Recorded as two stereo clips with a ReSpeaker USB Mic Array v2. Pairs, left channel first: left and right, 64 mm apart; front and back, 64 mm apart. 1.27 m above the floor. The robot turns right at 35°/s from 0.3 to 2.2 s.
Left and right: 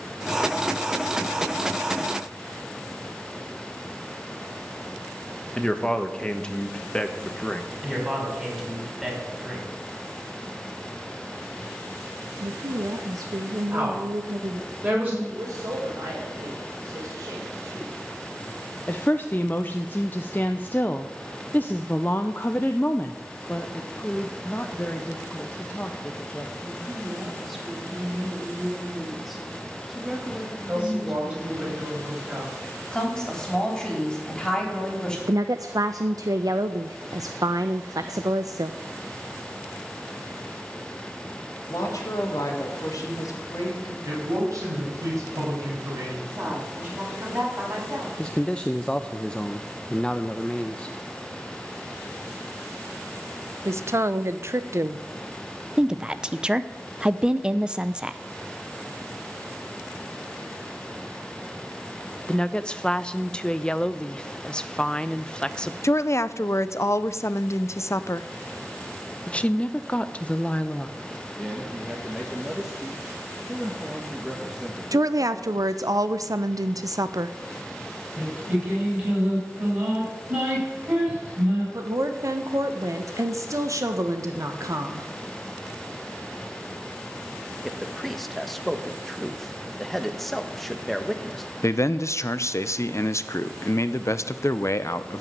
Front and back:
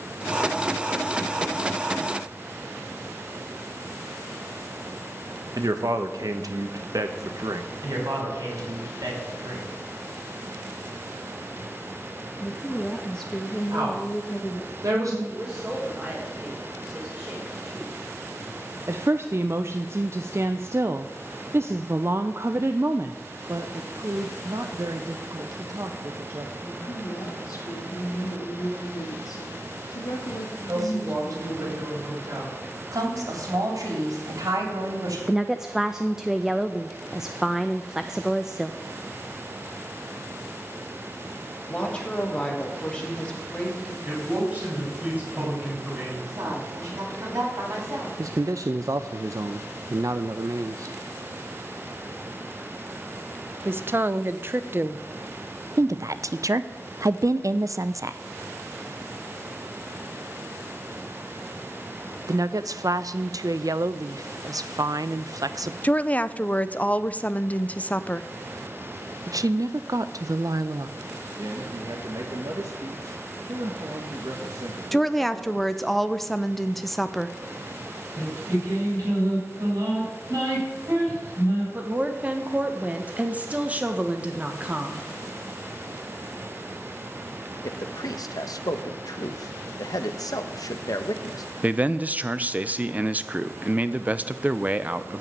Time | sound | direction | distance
5.5 | a man speaking | 165° left | 1.4 m
7.8 | a man speaking | 170° right | 5 m
12.4 | a woman speaking | 80° right | 1.3 m
13.7 | a woman speaking | 145° right | 6.5 m
15.3 | a man speaking | 125° right | 5 m
18.9 | a woman speaking | 145° left | 0.6 m
23.5 | a woman speaking | 160° left | 1.0 m
26.6 | a woman speaking | straight ahead | 3 m
30.7 | a woman speaking | 155° right | 8.5 m
32.9 | a woman speaking | 170° left | 3.5 m
35.3 | a woman speaking | 100° right | 0.6 m
41.7 | a woman speaking | 70° left | 3.5 m
44.0 | a man speaking | 120° right | 7 m
46.2 | a woman speaking | 145° right | 8.5 m
48.2 | a man speaking | 165° left | 0.6 m
53.6 | a woman speaking | 130° right | 0.7 m
55.8 | a woman speaking | 160° right | 0.6 m
62.3 | a woman speaking | 170° left | 0.6 m
65.8 | a woman speaking | 65° left | 0.5 m
69.3 | a woman speaking | 160° left | 0.7 m
71.4 | a man speaking | 170° right | 1.5 m
74.9 | a woman speaking | 85° right | 0.7 m
78.2 | singing | 150° right | 9 m
81.7 | a woman speaking | 115° right | 1.4 m
87.6 | a man speaking | 5° left | 1.1 m
91.6 | a man speaking | 120° left | 0.6 m